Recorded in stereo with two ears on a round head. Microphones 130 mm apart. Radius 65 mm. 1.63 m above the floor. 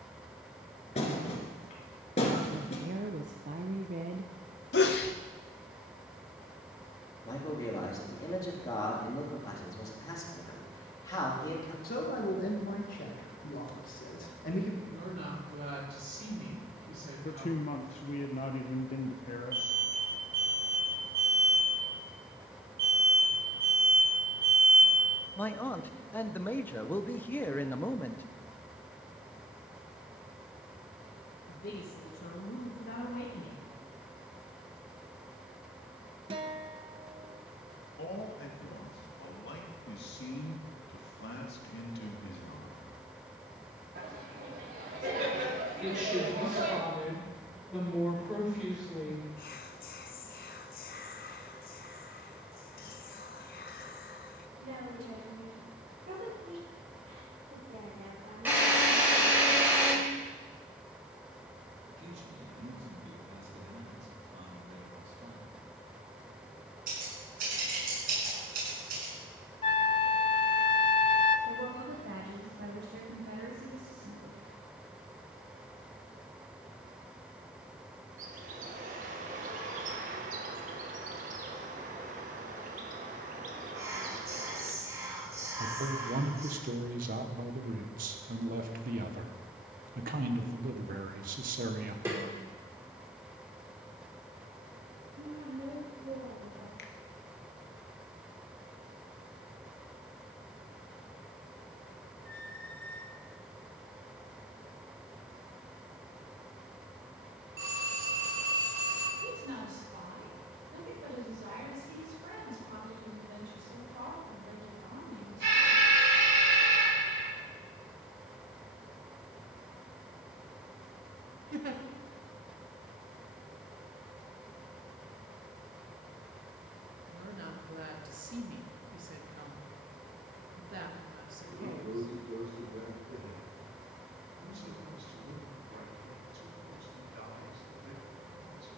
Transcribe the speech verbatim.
The hair was fiery red. Michael realized that the image of God in local buttons was asking him how he had come. So I will end my check, the office says, and we can... You're not glad to see me, he said. For two months, we had not even been to Paris. My aunt and the Major will be here in a moment. This is a room without awakening. All at once, a light is seen to flash into his mind. It should be spotted the more profusely. I pulled one of the stories out by the roots and left the other, a kind of literary cesarean. He's not a spy. I think that a desire to see his friends prompted him to venture so far from breaking army and his You're not glad to see me, he said calmly. That, I suppose. Who's supposed to live today? Who's supposed to live right next to the person who dies the victim once a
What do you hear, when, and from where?
0.9 s a thud: 45° left (ahead or behind), 3 m
2.5 s a woman speaking: 55° right (ahead or behind), 0.8 m
4.7 s a sneeze: 85° left, 0.9 m
7.2 s a man speaking: 25° left (ahead or behind), 2.5 m
11.8 s a man speaking: 65° left (ahead or behind), 2.5 m
14.8 s a woman speaking: 55° right (ahead or behind), 6.5 m
17.2 s a man speaking: 50° left (ahead or behind), 0.9 m
19.5 s an alarm: 85° right, 8 m
25.4 s a man speaking: 15° left (ahead or behind), 0.7 m
31.5 s a woman speaking: 70° left (ahead or behind), 1.9 m
36.3 s a guitar: 35° right (ahead or behind), 1.0 m
38.0 s a man speaking: 85° left, 2.5 m
44.0 s laughter: 65° right (ahead or behind), 4.5 m
45.8 s a woman speaking: centre (ahead or behind), 5 m
49.4 s whispering: 65° left (ahead or behind), 0.7 m
54.6 s a woman speaking: 70° right (ahead or behind), 6.5 m
58.5 s a drill: 15° right (ahead or behind), 4.5 m
61.9 s a man speaking: 50° right (ahead or behind), 4 m
66.9 s scissors: 65° right (ahead or behind), 7 m
69.6 s a flute: 35° left (ahead or behind), 0.9 m
71.5 s a woman speaking: 80° right, 1.8 m
78.2 s a bird: 60° right (ahead or behind), 1.6 m
83.7 s whispering: 20° right (ahead or behind), 3 m
85.6 s a man speaking: 60° right (ahead or behind), 1.2 m
92.0 s a snare drum: 20° right (ahead or behind), 4 m
95.2 s a woman speaking: 55° right (ahead or behind), 4.5 m
96.8 s a finger snap: 80° left, 1.4 m
102.2 s a squeak: 10° left (ahead or behind), 0.9 m
107.6 s a phone ringing: 75° right (ahead or behind), 5.5 m
109.2 s a woman speaking: 60° right (ahead or behind), 6.5 m
115.4 s an alarm: 80° right, 7 m
121.5 s a giggle: 65° right (ahead or behind), 1.3 m
127.1 s a woman speaking: 65° right (ahead or behind), 2.0 m
131.4 s a man speaking: 70° right (ahead or behind), 5.5 m
134.4 s a man speaking: 80° right, 4.5 m